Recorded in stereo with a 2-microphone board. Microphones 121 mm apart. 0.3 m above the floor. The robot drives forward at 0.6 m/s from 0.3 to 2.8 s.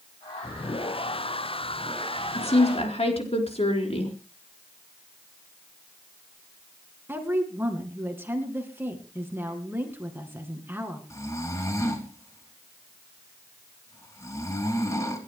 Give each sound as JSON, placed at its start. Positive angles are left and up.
{"t": 2.4, "sound": "a woman speaking", "side_deg": 60, "distance_m": 4.5}
{"t": 7.1, "sound": "a woman speaking", "side_deg": -20, "distance_m": 3.0}
{"t": 11.1, "sound": "snoring", "side_deg": 25, "distance_m": 3.5}